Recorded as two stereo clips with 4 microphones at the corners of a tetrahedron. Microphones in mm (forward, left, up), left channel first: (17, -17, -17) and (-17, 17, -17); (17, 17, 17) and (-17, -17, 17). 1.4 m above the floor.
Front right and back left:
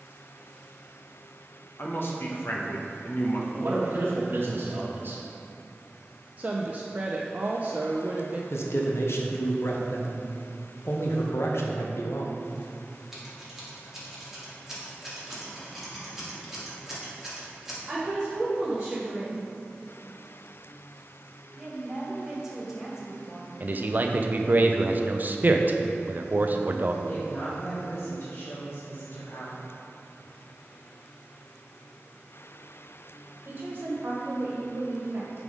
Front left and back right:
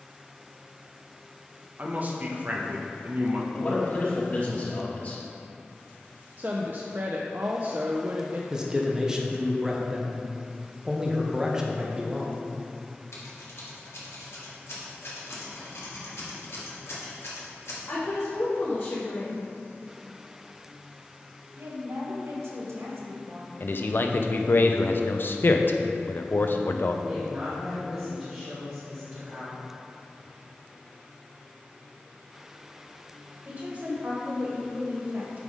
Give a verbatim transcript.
I must speak frankly, and you must What a believe me. pitiful business it all is. Some discredit also would have been His divination drew breath, and only her correction might be wrong. I put a spoonful of sugar in. We have never been to a dance before. And is he likely to be brave who has no spirit, whether horse or dog? They have not yet listened to show his visitor out. Pitchers and Parker wait equally fed.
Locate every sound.
1.8 s a man speaking: 80° right, 1.1 m
3.5 s a man speaking: 95° left, 1.9 m
6.4 s a woman speaking: 175° right, 0.5 m
8.5 s a man speaking: 60° right, 1.0 m
13.1 s scissors: 50° left, 1.9 m
17.9 s a woman speaking: 70° left, 1.8 m
21.6 s a woman speaking: 145° right, 2 m
23.6 s a man speaking: 85° left, 0.6 m
27.0 s a woman speaking: 75° right, 1.5 m
33.5 s a woman speaking: 175° left, 1.4 m